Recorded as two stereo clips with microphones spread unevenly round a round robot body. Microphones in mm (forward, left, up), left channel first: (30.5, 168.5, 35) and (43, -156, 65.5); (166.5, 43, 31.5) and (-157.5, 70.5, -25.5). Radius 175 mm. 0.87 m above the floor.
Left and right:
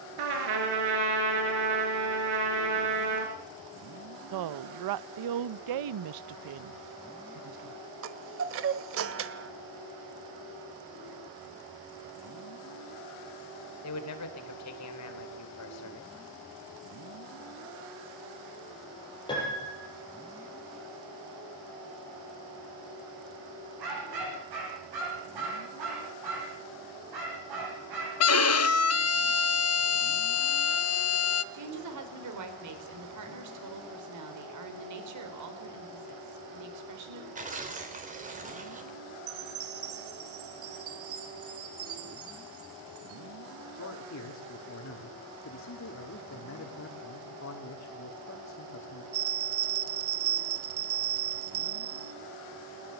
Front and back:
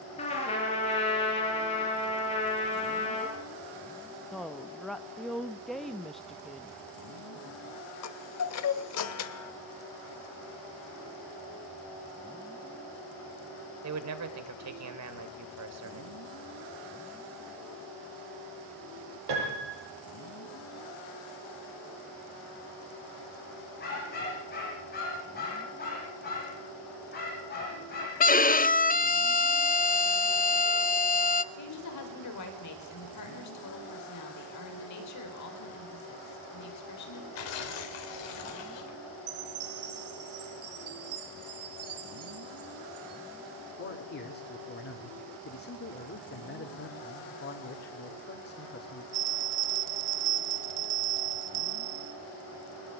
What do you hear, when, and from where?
0.2 s a trumpet: 80° right, 5 m
4.3 s a woman speaking: 100° right, 0.6 m
8.0 s a chime: 40° right, 1.2 m
13.8 s a man speaking: 135° left, 3 m
19.3 s a piano: 170° left, 7 m
23.8 s a dog barking: 70° right, 10 m
28.2 s a violin: 50° left, 0.5 m
31.5 s a woman speaking: 55° right, 4 m
37.4 s tearing paper: 20° right, 3.5 m
39.3 s a chime: 140° right, 1.6 m
43.8 s a man speaking: 45° left, 3 m
49.1 s a bell: 125° right, 0.8 m